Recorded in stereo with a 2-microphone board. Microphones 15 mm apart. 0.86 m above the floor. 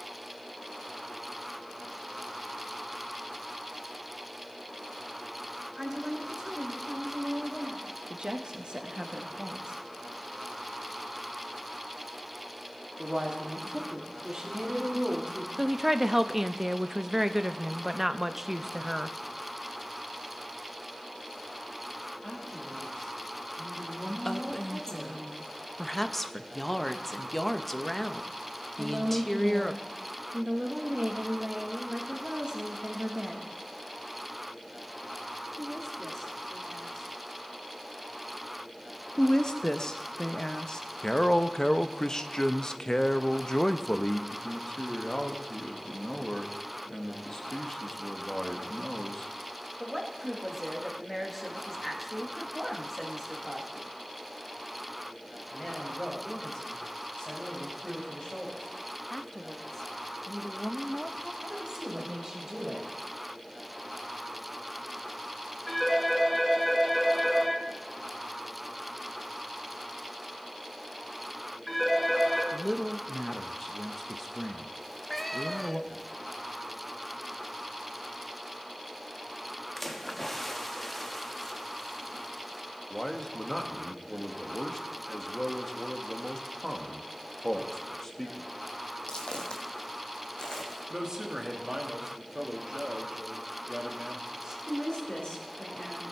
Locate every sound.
5.8 s a woman speaking: 25° right (ahead or behind), 3 m
8.1 s a woman speaking: 65° right (ahead or behind), 0.8 m
13.0 s a woman speaking: 55° right (ahead or behind), 2 m
15.6 s a woman speaking: 15° right (ahead or behind), 0.5 m
22.2 s a woman speaking: 45° left (ahead or behind), 1.6 m
24.2 s a woman speaking: 50° left (ahead or behind), 0.6 m
25.8 s a woman speaking: 20° left (ahead or behind), 0.5 m
28.8 s a woman speaking: 45° right (ahead or behind), 1.2 m
35.6 s a woman speaking: 20° left (ahead or behind), 1.8 m
39.2 s a woman speaking: 45° left (ahead or behind), 0.6 m
41.0 s a man speaking: 50° left (ahead or behind), 0.5 m
44.3 s a man speaking: 40° left (ahead or behind), 1.3 m
49.8 s a woman speaking: 10° left (ahead or behind), 1.5 m
55.5 s a man speaking: 55° left (ahead or behind), 3.5 m
59.1 s a woman speaking: 20° left (ahead or behind), 0.6 m
61.4 s a woman speaking: 40° right (ahead or behind), 3.5 m
65.7 s a phone ringing: 25° left (ahead or behind), 7 m
72.5 s a man speaking: 15° left (ahead or behind), 0.5 m
74.8 s a cat meowing: 10° left (ahead or behind), 0.5 m
79.8 s a splash: 20° left (ahead or behind), 1.0 m
82.9 s a man speaking: 25° left (ahead or behind), 1.2 m
89.1 s footsteps: 60° left (ahead or behind), 1.7 m
90.9 s a man speaking: 35° right (ahead or behind), 1.6 m
94.7 s a woman speaking: 80° left, 3 m